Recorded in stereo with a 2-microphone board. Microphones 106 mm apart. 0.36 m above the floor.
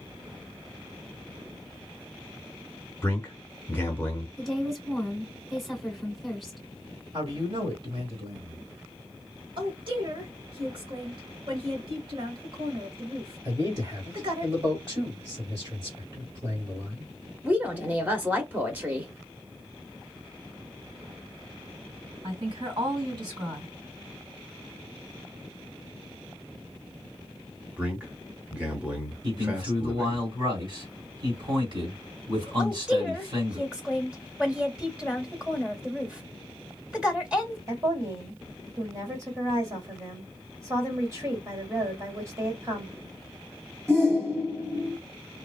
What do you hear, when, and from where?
3.0 s a man speaking: 20° left (ahead or behind), 1.0 m
4.4 s a woman speaking: centre (ahead or behind), 1.2 m
7.1 s a man speaking: 55° right (ahead or behind), 1.5 m
9.6 s a woman speaking: 50° right (ahead or behind), 1.4 m
13.4 s a man speaking: 35° right (ahead or behind), 1.8 m
17.4 s a woman speaking: 15° right (ahead or behind), 0.8 m
22.2 s a woman speaking: 50° right (ahead or behind), 1.9 m
27.8 s a man speaking: 15° right (ahead or behind), 1.4 m
29.2 s a man speaking: 50° right (ahead or behind), 2.0 m
32.6 s a woman speaking: 10° right (ahead or behind), 1.6 m
37.7 s a woman speaking: 30° right (ahead or behind), 1.7 m
43.9 s a shout: 25° right (ahead or behind), 1.1 m